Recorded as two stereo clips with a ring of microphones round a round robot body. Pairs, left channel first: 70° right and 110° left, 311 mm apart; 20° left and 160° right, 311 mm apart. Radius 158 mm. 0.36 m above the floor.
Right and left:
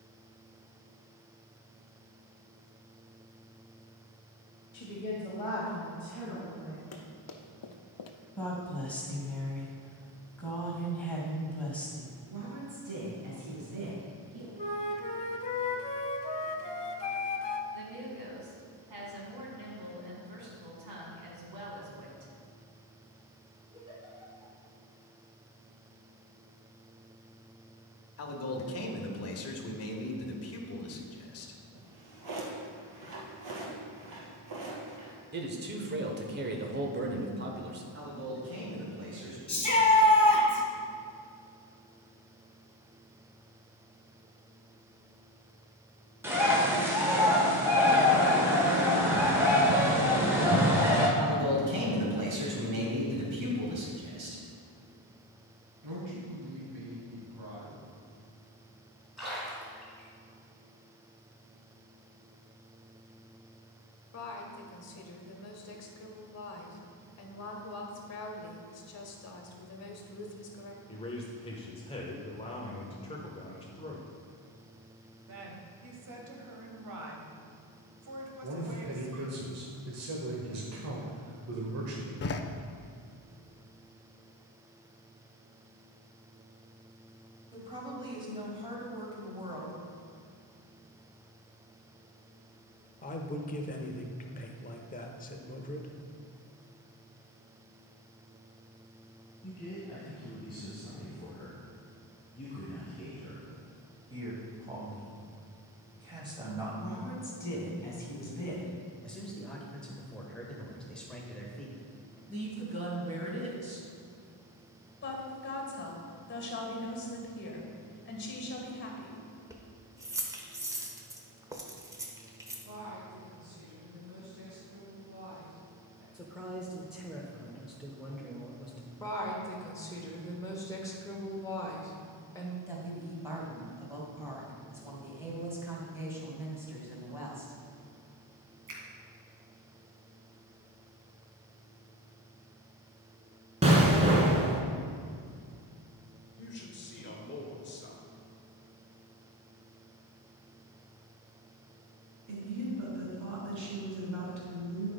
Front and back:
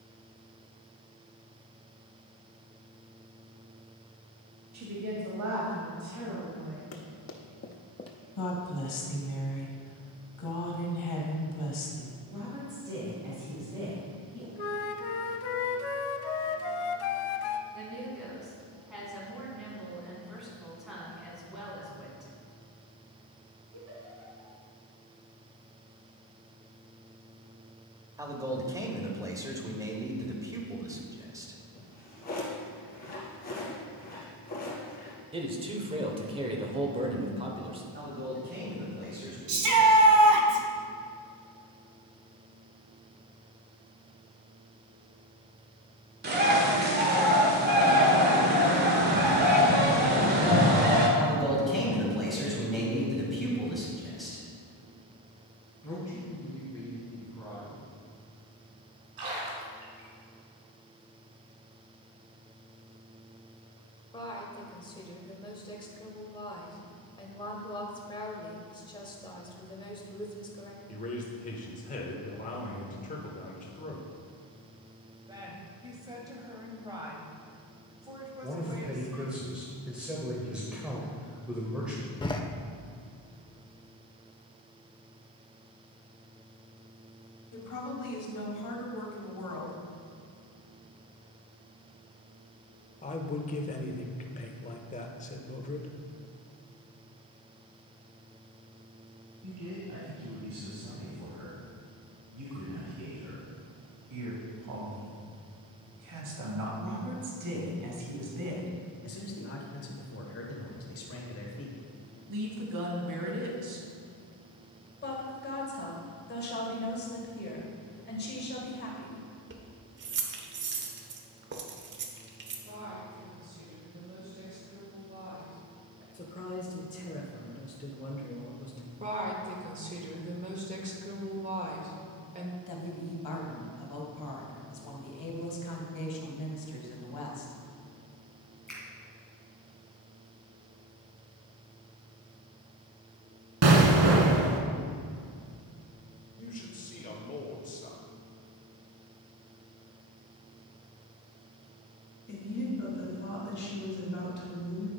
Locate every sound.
4.7 s a woman speaking: 110° right, 1.2 m; by 6.8 s 160° right, 3.5 m
6.9 s running footsteps: 20° right, 1.4 m; by 8.2 s 55° right, 0.8 m
8.4 s a woman speaking: 20° left, 2 m
12.3 s a woman speaking: 125° left, 2.5 m
14.6 s a flute: straight ahead, 0.7 m
17.7 s a woman speaking: 115° left, 3 m
23.7 s a giggle: 175° right, 2.5 m
28.2 s a man speaking: 80° right, 1.1 m
31.8 s a drawer: 85° left, 2.5 m
35.3 s a man speaking: 140° left, 1.1 m
37.9 s a man speaking: 150° left, 2.5 m
39.5 s a shout: 140° right, 2.5 m
46.2 s a bird: 170° right, 1.7 m
51.2 s a man speaking: 110° left, 3 m
55.8 s a man speaking: 105° left, 3 m
59.2 s a splash: 155° right, 3 m
64.1 s a woman speaking: 50° right, 1.4 m
70.9 s a man speaking: 15° right, 1.1 m
75.3 s a woman speaking: 125° left, 1.8 m
78.4 s a man speaking: 115° left, 1.1 m
82.2 s a door slam: 45° right, 0.6 m
87.5 s a woman speaking: 40° left, 2.0 m
93.0 s a man speaking: 25° right, 0.9 m
99.4 s a man speaking: 140° right, 3 m
104.1 s a man speaking: 170° right, 2.5 m
106.8 s a woman speaking: 150° right, 3 m
109.0 s a man speaking: 20° left, 1.6 m
112.3 s a woman speaking: straight behind, 2.5 m
115.0 s a woman speaking: 25° right, 2.0 m
119.5 s keys jangling: 175° right, 0.9 m
122.7 s a woman speaking: 150° left, 3 m
126.1 s a man speaking: 30° left, 1.1 m
129.0 s a woman speaking: 135° right, 1.5 m
132.7 s a woman speaking: 30° left, 2 m
138.7 s a finger snap: 110° left, 2.5 m
143.6 s an explosion: 175° right, 1.2 m
146.4 s a man speaking: 30° right, 1.5 m
152.3 s a woman speaking: 80° left, 3.5 m